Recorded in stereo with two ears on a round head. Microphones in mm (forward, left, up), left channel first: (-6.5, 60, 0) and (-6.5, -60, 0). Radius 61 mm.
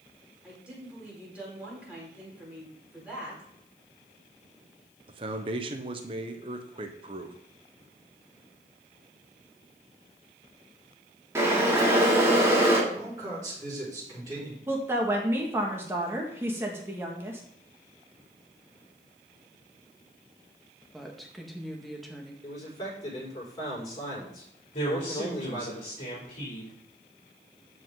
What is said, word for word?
I didn't believe you'd done one kind thing for me for that. The foundation was made earthquake-proof. Walcott's visits continue. Wilt thou wed me, farmer's daughter? He said to the youngest. But, continued the attorney, it was effected in profound silence. There were symptoms of a stampede.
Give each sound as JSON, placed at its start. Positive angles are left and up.
{"t": 0.4, "sound": "a woman speaking", "side_deg": -10, "distance_m": 4.5}
{"t": 5.1, "sound": "a man speaking", "side_deg": -40, "distance_m": 1.2}
{"t": 11.3, "sound": "boiling", "side_deg": -20, "distance_m": 2.5}
{"t": 12.9, "sound": "a man speaking", "side_deg": -25, "distance_m": 6.0}
{"t": 14.7, "sound": "a woman speaking", "side_deg": -20, "distance_m": 2.0}
{"t": 20.9, "sound": "a woman speaking", "side_deg": 0, "distance_m": 1.9}
{"t": 22.4, "sound": "a man speaking", "side_deg": 30, "distance_m": 6.0}
{"t": 24.7, "sound": "a man speaking", "side_deg": 55, "distance_m": 3.5}